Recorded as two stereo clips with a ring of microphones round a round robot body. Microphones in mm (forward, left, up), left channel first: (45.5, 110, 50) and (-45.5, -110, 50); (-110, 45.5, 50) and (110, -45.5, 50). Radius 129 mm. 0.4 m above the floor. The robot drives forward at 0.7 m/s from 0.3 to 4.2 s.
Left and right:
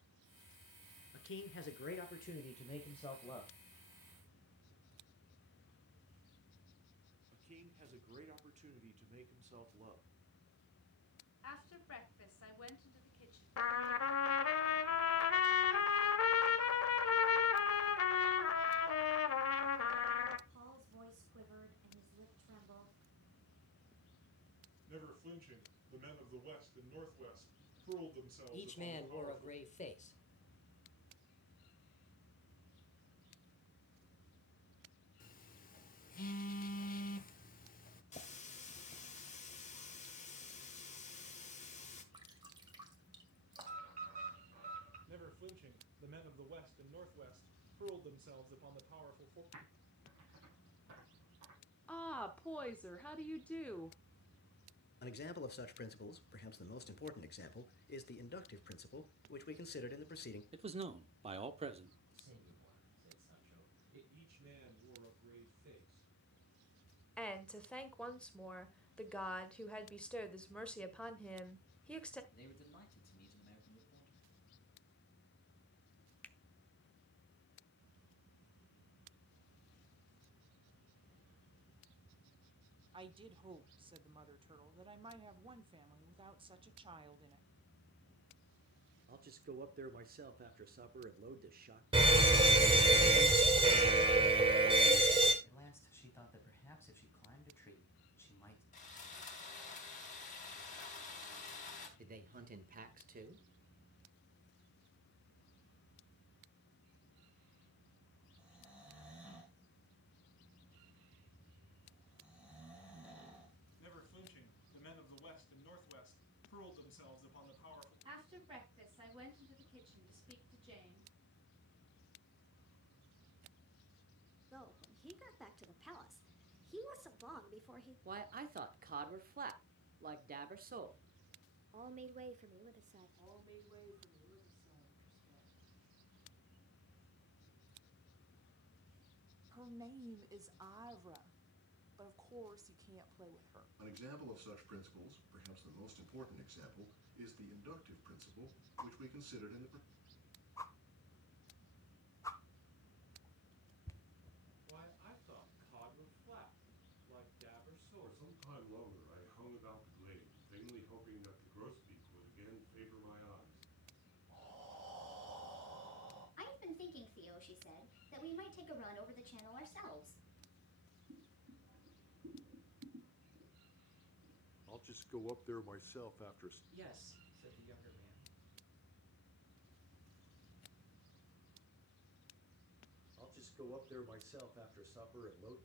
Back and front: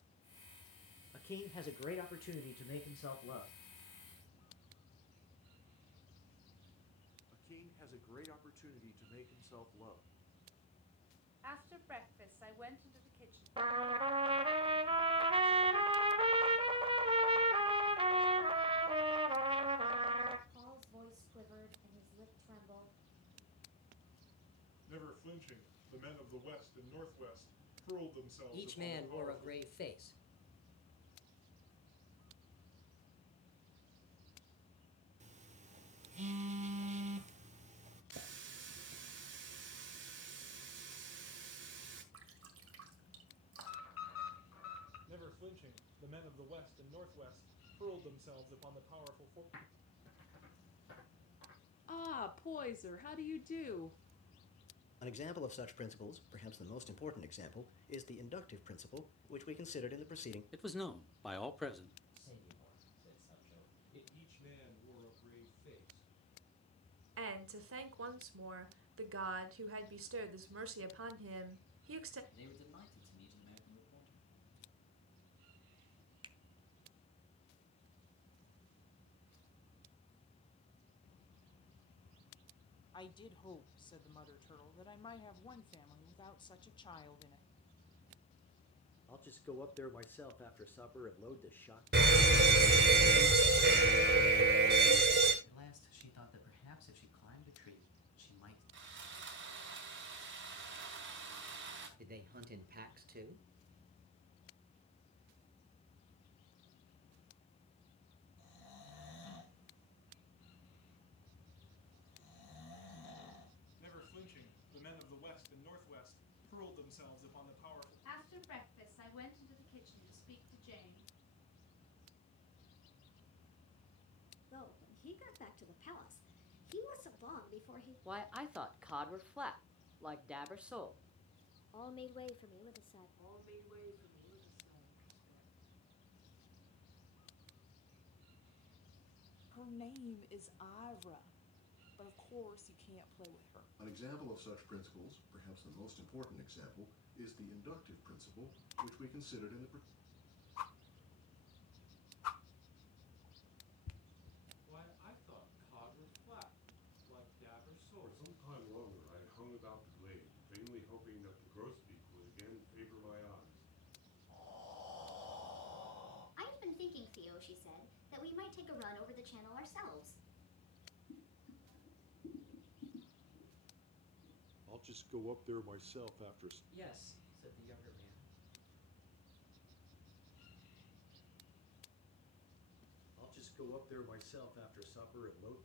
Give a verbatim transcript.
A king has a great opportunity to make himself loved. A king has a great opportunity to make himself loved. After breakfast, I went into the kitchen. Paul's voice quivered and his lip trembled. Never flinching, the men of the west and northwest hurled themselves. Each man wore a grave face. Never flinching, the men of the west and northwest hurled themselves upon the powerful force. Ah, Poyser, how do you do? An example of such principles, perhaps the most important example, is the inductive principle, which we considered in the preceding. It was known by all present. Say more, said Sancho. Each man wore a grave face. And to thank once more the God who had bestowed this mercy upon him, he extended. They were delighted to meet an American reporter. I did hope, said the mother turtle, that I might have one family without such a child in it. I'll just go up there myself after supper and load this shot. At last she thought that perhaps if she climbed a tree, she might... Did they hunt in packs too? Men of the west and northwest hurled themselves upon the powerful. After breakfast, I went into the kitchen to speak to Jane. Though when he got back to the palace, he wasn't long before he... Why, I thought cod were flat, like dab or sole. All made way for me with a sigh. All made way for me with a sigh. Her name is Ivra. But of course you can't play with her. An example of such principles, perhaps the most important example, is the inductive principle, which we considered in the... Why, I thought cod were flat, like dab or sole. For some time longer, I hung about the glade, vainly hoping that the grosbeak would again favor my eyes. I have been thinking, Theo, she said, that we might take a run over the channel ourselves. I'll just go up there myself after... Yes, said the younger man. I'll just go up there myself after supper and load...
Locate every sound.
1.1 s a man speaking: 75° left, 1.3 m; by 3.5 s 145° left, 1.9 m
7.3 s a man speaking: 135° right, 1.5 m
11.4 s a woman speaking: 60° left, 2 m
13.6 s a trumpet: 45° left, 1.0 m
20.5 s a woman speaking: 95° right, 2 m
24.9 s a man speaking: 165° right, 6 m
28.5 s a man speaking: 120° left, 1.4 m
35.2 s a phone buzzing: 30° left, 0.9 m
38.1 s a running tap: 10° left, 1.4 m
42.1 s dripping: 40° right, 1.8 m
43.6 s an alarm: 170° right, 3.5 m
45.1 s a man speaking: 80° right, 1.3 m
49.5 s typing on a keyboard: 155° right, 7.5 m
51.9 s a woman speaking: 150° left, 0.8 m
55.0 s a man speaking: 105° left, 1.3 m
60.5 s a man speaking: 110° right, 1.0 m
62.1 s a man speaking: 135° right, 3 m
64.1 s a man speaking: 165° right, 5 m
67.2 s a woman speaking: 20° right, 1.6 m
72.3 s a man speaking: 115° left, 4.5 m
76.2 s a finger snap: 5° right, 0.6 m
82.9 s a woman speaking: 155° right, 1.1 m
89.1 s a man speaking: 125° right, 1.0 m
91.9 s a fire alarm: 50° right, 2.5 m
95.4 s a man speaking: 145° left, 3.5 m
98.7 s sawing: 10° left, 2.5 m
102.0 s a man speaking: 65° right, 1.7 m
108.4 s snoring: 160° left, 3.5 m
113.8 s a man speaking: 105° left, 3 m
118.0 s a woman speaking: straight behind, 4 m
124.5 s a woman speaking: 160° left, 1.5 m
128.1 s a man speaking: 105° right, 1.1 m
131.7 s a woman speaking: 150° right, 0.9 m
133.2 s a woman speaking: 175° left, 5 m
139.5 s a woman speaking: 175° right, 1.1 m
143.8 s a man speaking: 130° right, 5.5 m
148.8 s a whoosh: 145° left, 0.6 m
154.7 s a man speaking: 160° right, 5.5 m
158.0 s a man speaking: 120° right, 5.5 m
164.3 s breathing: 155° right, 5.5 m
166.4 s a woman speaking: 125° left, 4 m
171.1 s boiling: 155° right, 9 m
174.7 s a man speaking: 5° right, 0.8 m
176.7 s a man speaking: 150° right, 6 m
183.2 s a man speaking: 170° left, 2 m